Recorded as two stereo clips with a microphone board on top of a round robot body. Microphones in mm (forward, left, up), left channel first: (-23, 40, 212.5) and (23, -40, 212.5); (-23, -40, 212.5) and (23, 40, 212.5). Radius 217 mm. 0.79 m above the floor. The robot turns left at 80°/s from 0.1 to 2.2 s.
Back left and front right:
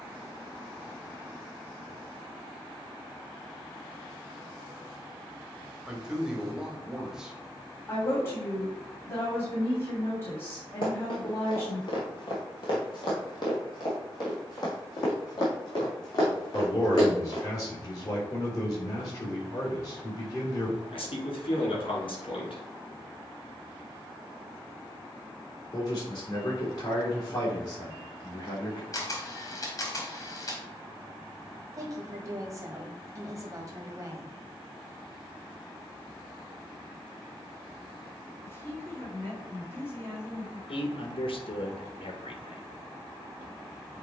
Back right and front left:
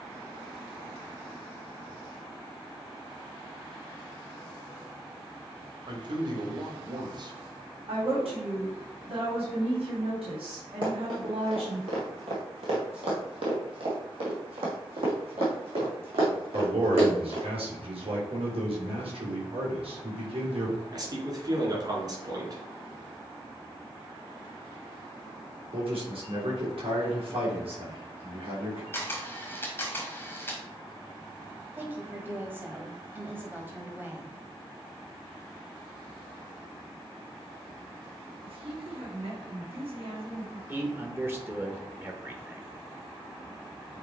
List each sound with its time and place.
5.9 s a man speaking: 25° left, 1.6 m
7.9 s a woman speaking: 55° left, 3 m
10.8 s running footsteps: 95° left, 0.8 m; by 17.4 s 75° left, 4 m
16.5 s a man speaking: 70° left, 3 m
20.9 s a man speaking: 105° left, 3 m
25.7 s a man speaking: 75° left, 3.5 m
28.9 s a camera shutter: 175° left, 1.1 m
31.7 s a woman speaking: 10° right, 1.5 m
38.4 s a woman speaking: 60° left, 3 m
40.7 s a man speaking: 125° left, 1.3 m